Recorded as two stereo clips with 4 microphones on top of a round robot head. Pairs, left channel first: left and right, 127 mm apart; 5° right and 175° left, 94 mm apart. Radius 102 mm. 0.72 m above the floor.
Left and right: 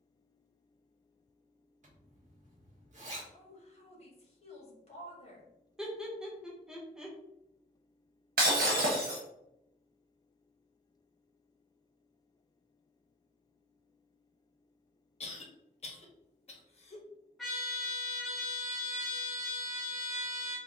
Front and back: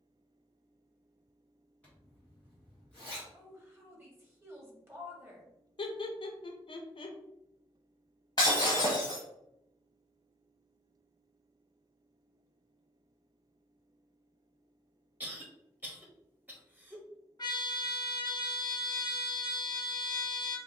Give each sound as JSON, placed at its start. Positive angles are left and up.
{"t": 1.8, "sound": "a zipper", "azimuth_deg": -80, "distance_m": 1.8}
{"t": 3.3, "sound": "a woman speaking", "azimuth_deg": 115, "distance_m": 1.8}
{"t": 5.8, "sound": "laughter", "azimuth_deg": -5, "distance_m": 0.9}
{"t": 8.4, "sound": "breaking glass", "azimuth_deg": -70, "distance_m": 0.8}
{"t": 15.2, "sound": "a cough", "azimuth_deg": 110, "distance_m": 1.5}
{"t": 17.4, "sound": "a trumpet", "azimuth_deg": 0, "distance_m": 1.2}